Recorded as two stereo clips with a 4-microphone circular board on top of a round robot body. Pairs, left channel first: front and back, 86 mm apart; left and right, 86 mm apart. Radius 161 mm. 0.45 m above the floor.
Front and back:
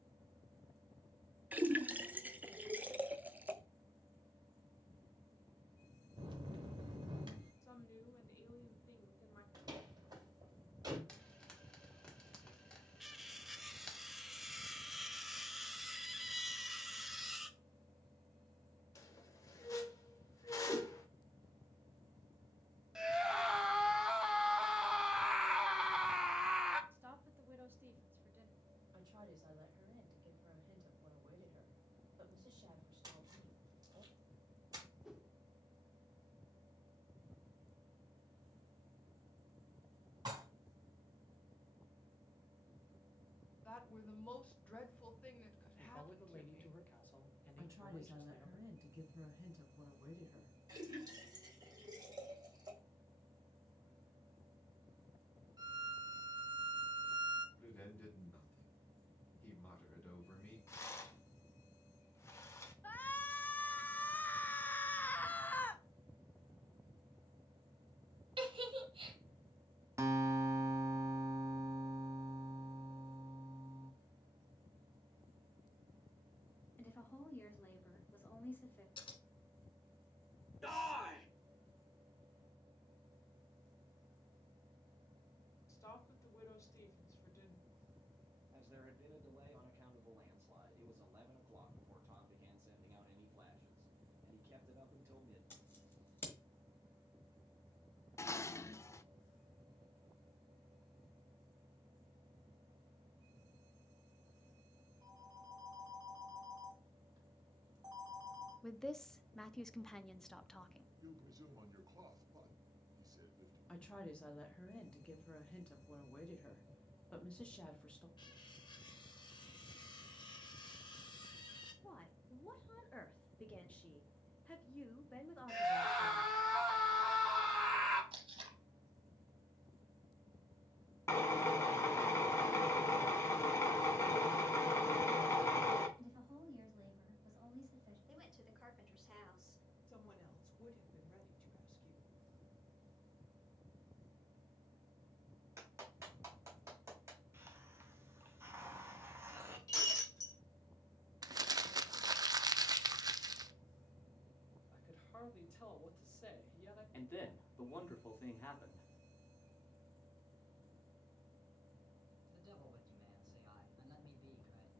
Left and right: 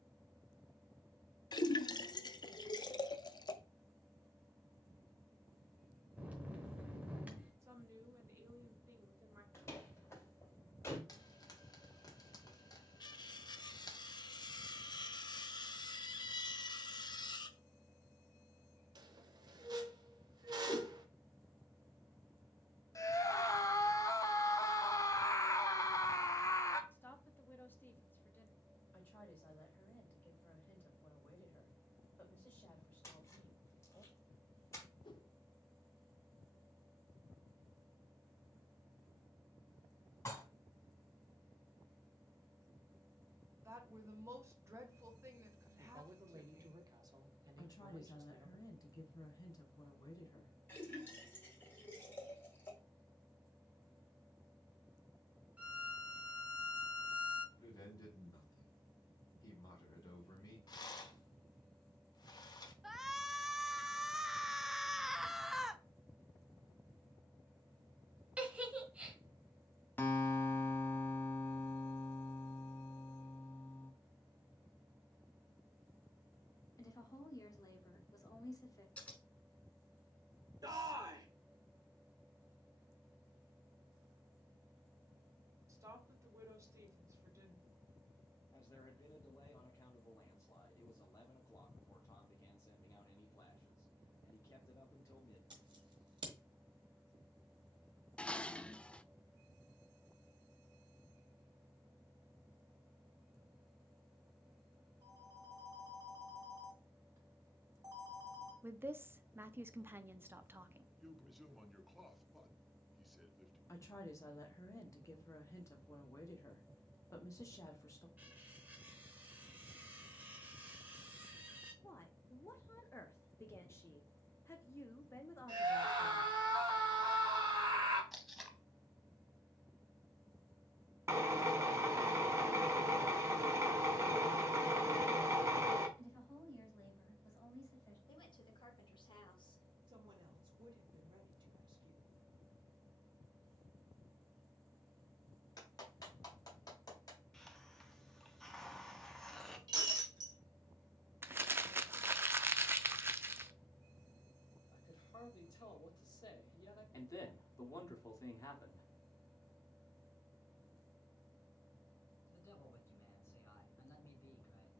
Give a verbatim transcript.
Some new and alien things in my house. Stop at the Widow Stevens for dinner. I tried as I let her in to give her a hint of what awaited her, but Missus Shadler stopped me. That were the most dreadful thing that could happen. Followed the lady to her castle, and I tried as I let her in to give her a hint of what awaited her. It ended nothing. He muttered over me. And if a whole year's labor was only sufficient. Die! Stop at the Widow Stevens for dinner. As there had been a delay on account of the landslide, it was eleven o'clock before Tom began sending out any flashes, and he kept it up until midnight. With this, Matthew's companion stopped talking. You resume on your cloth, but, he said, lifting. I tried as I let her in to give her a hint of what awaited her, but Missus Shadler stopped me. Why, what on earth, began she, have you been with Archibald? And if a whole year's labor was only sufficient. They went to the carpenter's house. Someone else would have been ready to rescue them. I could hardly tell what to say, yet I... And then, the wonderful thing happened. The devil with you, man, say I, and let me be, cried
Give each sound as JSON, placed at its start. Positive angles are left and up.
{"t": 1.5, "sound": "a splash", "azimuth_deg": 110, "distance_m": 0.6}
{"t": 6.2, "sound": "a bell", "azimuth_deg": -165, "distance_m": 1.1}
{"t": 7.6, "sound": "a woman speaking", "azimuth_deg": -45, "distance_m": 1.0}
{"t": 9.5, "sound": "a door slam", "azimuth_deg": 145, "distance_m": 2.5}
{"t": 11.1, "sound": "frying", "azimuth_deg": 75, "distance_m": 1.8}
{"t": 13.0, "sound": "cutlery clinking", "azimuth_deg": 95, "distance_m": 0.6}
{"t": 18.9, "sound": "a squeak", "azimuth_deg": -50, "distance_m": 0.5}
{"t": 20.7, "sound": "a whoosh", "azimuth_deg": 80, "distance_m": 2.0}
{"t": 22.9, "sound": "a scream", "azimuth_deg": 100, "distance_m": 1.0}
{"t": 26.9, "sound": "a woman speaking", "azimuth_deg": 135, "distance_m": 1.1}
{"t": 28.9, "sound": "a woman speaking", "azimuth_deg": 155, "distance_m": 2.5}
{"t": 33.0, "sound": "a splash", "azimuth_deg": 140, "distance_m": 2.5}
{"t": 35.0, "sound": "a whoosh", "azimuth_deg": 95, "distance_m": 0.8}
{"t": 40.2, "sound": "dishes clattering", "azimuth_deg": 145, "distance_m": 3.0}
{"t": 43.6, "sound": "a woman speaking", "azimuth_deg": -65, "distance_m": 1.6}
{"t": 45.8, "sound": "a man speaking", "azimuth_deg": -65, "distance_m": 1.3}
{"t": 47.6, "sound": "a woman speaking", "azimuth_deg": 130, "distance_m": 2.5}
{"t": 50.7, "sound": "a splash", "azimuth_deg": 155, "distance_m": 2.5}
{"t": 55.6, "sound": "a violin", "azimuth_deg": -160, "distance_m": 1.6}
{"t": 57.5, "sound": "a man speaking", "azimuth_deg": 60, "distance_m": 2.0}
{"t": 60.7, "sound": "a rattle", "azimuth_deg": 55, "distance_m": 0.9}
{"t": 62.8, "sound": "a shout", "azimuth_deg": -10, "distance_m": 0.7}
{"t": 68.4, "sound": "a giggle", "azimuth_deg": -165, "distance_m": 0.8}
{"t": 70.0, "sound": "a guitar", "azimuth_deg": 145, "distance_m": 1.2}
{"t": 76.8, "sound": "a woman speaking", "azimuth_deg": 60, "distance_m": 1.6}
{"t": 79.0, "sound": "scissors", "azimuth_deg": 15, "distance_m": 1.1}
{"t": 80.6, "sound": "a shout", "azimuth_deg": -90, "distance_m": 2.0}
{"t": 85.7, "sound": "a woman speaking", "azimuth_deg": -45, "distance_m": 2.0}
{"t": 88.5, "sound": "a man speaking", "azimuth_deg": 135, "distance_m": 1.2}
{"t": 95.5, "sound": "scissors", "azimuth_deg": -65, "distance_m": 1.4}
{"t": 98.2, "sound": "dishes clattering", "azimuth_deg": 20, "distance_m": 0.6}
{"t": 105.0, "sound": "a phone ringing", "azimuth_deg": -145, "distance_m": 2.0}
{"t": 108.6, "sound": "a woman speaking", "azimuth_deg": -80, "distance_m": 0.7}
{"t": 111.0, "sound": "a man speaking", "azimuth_deg": 180, "distance_m": 1.2}
{"t": 113.7, "sound": "a woman speaking", "azimuth_deg": 70, "distance_m": 1.2}
{"t": 118.2, "sound": "cutlery clinking", "azimuth_deg": -20, "distance_m": 1.3}
{"t": 121.8, "sound": "a woman speaking", "azimuth_deg": 65, "distance_m": 1.0}
{"t": 125.5, "sound": "a scream", "azimuth_deg": -95, "distance_m": 1.8}
{"t": 128.1, "sound": "tape being pulled", "azimuth_deg": 180, "distance_m": 0.6}
{"t": 131.1, "sound": "a drill", "azimuth_deg": -45, "distance_m": 1.3}
{"t": 136.0, "sound": "a woman speaking", "azimuth_deg": 155, "distance_m": 2.5}
{"t": 138.1, "sound": "a woman speaking", "azimuth_deg": 95, "distance_m": 1.7}
{"t": 139.9, "sound": "a woman speaking", "azimuth_deg": -75, "distance_m": 1.5}
{"t": 145.6, "sound": "a clap", "azimuth_deg": 125, "distance_m": 2.0}
{"t": 147.3, "sound": "a hiss", "azimuth_deg": 170, "distance_m": 1.2}
{"t": 149.7, "sound": "breaking glass", "azimuth_deg": -50, "distance_m": 1.4}
{"t": 151.2, "sound": "crumpling", "azimuth_deg": -150, "distance_m": 0.5}
{"t": 154.7, "sound": "a man speaking", "azimuth_deg": 75, "distance_m": 1.8}
{"t": 156.9, "sound": "a man speaking", "azimuth_deg": 60, "distance_m": 1.5}
{"t": 162.3, "sound": "a man speaking", "azimuth_deg": 140, "distance_m": 3.0}